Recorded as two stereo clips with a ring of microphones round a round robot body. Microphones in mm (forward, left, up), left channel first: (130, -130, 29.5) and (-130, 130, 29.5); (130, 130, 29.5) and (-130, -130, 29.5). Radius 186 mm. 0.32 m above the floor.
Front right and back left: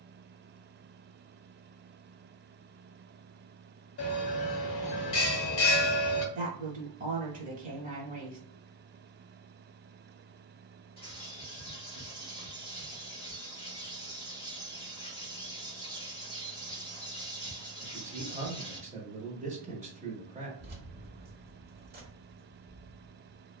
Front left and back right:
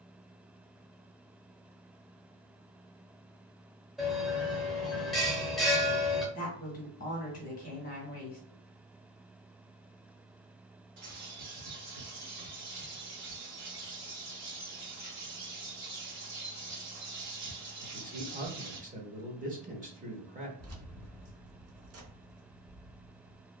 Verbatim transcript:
That will do honor to the canine race. You can see objects at a little distance through the crack.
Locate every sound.
4.0 s a bell: 45° right, 0.7 m
6.3 s a woman speaking: 90° left, 1.0 m
11.0 s a bird: 115° right, 1.2 m
17.8 s a man speaking: 175° right, 0.9 m
20.6 s keys jangling: 170° right, 0.9 m